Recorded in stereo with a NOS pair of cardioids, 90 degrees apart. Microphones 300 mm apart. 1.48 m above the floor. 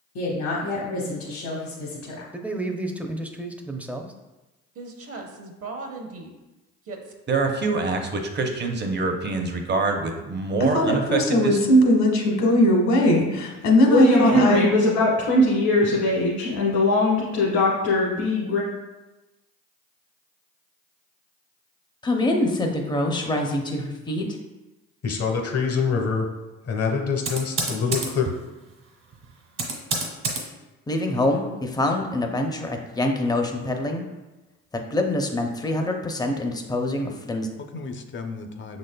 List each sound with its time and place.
0.1 s a woman speaking: 70° left, 1.2 m
2.3 s a man speaking: 5° right, 0.5 m
4.8 s a woman speaking: 50° right, 0.9 m
7.3 s a man speaking: 35° right, 0.7 m
10.6 s a woman speaking: 65° left, 1.1 m
13.8 s a woman speaking: 65° left, 1.3 m
22.0 s a woman speaking: 15° left, 0.6 m
25.0 s a man speaking: 60° left, 0.9 m
27.2 s typing on a keyboard: 65° right, 1.5 m
30.9 s a man speaking: 15° left, 0.6 m
37.6 s a man speaking: 40° left, 0.6 m